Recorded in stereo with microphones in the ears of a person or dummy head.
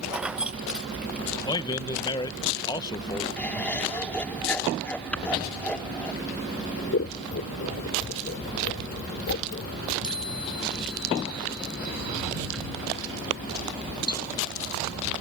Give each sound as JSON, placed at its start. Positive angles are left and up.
{"t": 0.1, "sound": "keys jangling", "side_deg": -5}
{"t": 1.4, "sound": "a man speaking", "side_deg": 20}
{"t": 3.4, "sound": "laughter", "side_deg": 10}
{"t": 5.1, "sound": "a clap", "side_deg": 10}
{"t": 6.7, "sound": "scissors", "side_deg": 60}
{"t": 10.0, "sound": "a chime", "side_deg": 0}
{"t": 14.1, "sound": "a cowbell", "side_deg": 20}